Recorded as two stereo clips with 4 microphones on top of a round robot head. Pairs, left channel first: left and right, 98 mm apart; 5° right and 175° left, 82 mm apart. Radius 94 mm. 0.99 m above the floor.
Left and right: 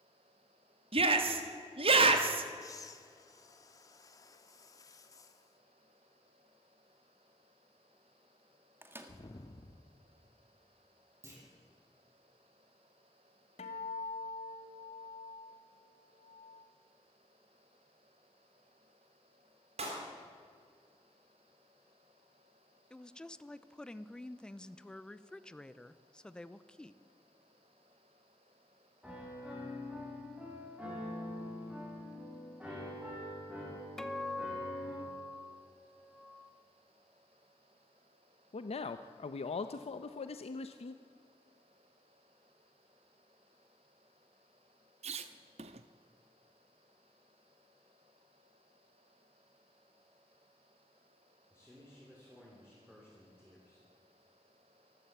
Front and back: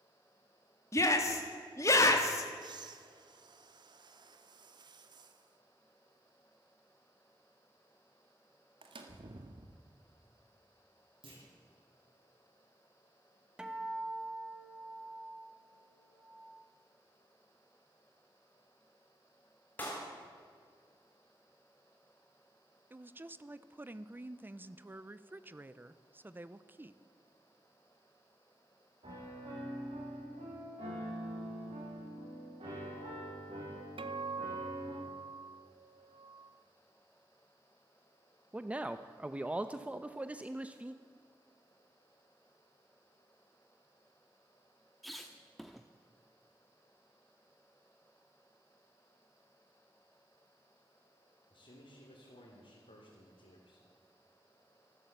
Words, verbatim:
Yes! Yes! It was just like putting green things into a refrigerator so they will keep. What now? Are we all to fall before this English fiend?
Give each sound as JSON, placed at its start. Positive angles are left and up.
{"t": 0.9, "sound": "a shout", "azimuth_deg": -60, "distance_m": 2.0}
{"t": 2.6, "sound": "breathing", "azimuth_deg": 145, "distance_m": 1.1}
{"t": 8.8, "sound": "a microwave", "azimuth_deg": -155, "distance_m": 2.0}
{"t": 11.2, "sound": "a clunk", "azimuth_deg": -155, "distance_m": 8.0}
{"t": 13.6, "sound": "a guitar", "azimuth_deg": 100, "distance_m": 1.7}
{"t": 19.8, "sound": "a clap", "azimuth_deg": -75, "distance_m": 3.5}
{"t": 22.9, "sound": "a woman speaking", "azimuth_deg": 160, "distance_m": 0.8}
{"t": 29.0, "sound": "a piano", "azimuth_deg": -170, "distance_m": 7.5}
{"t": 34.0, "sound": "a guitar", "azimuth_deg": 175, "distance_m": 1.2}
{"t": 38.5, "sound": "a man speaking", "azimuth_deg": 100, "distance_m": 0.7}
{"t": 45.0, "sound": "a squeak", "azimuth_deg": -90, "distance_m": 0.6}
{"t": 51.5, "sound": "a man speaking", "azimuth_deg": -10, "distance_m": 3.5}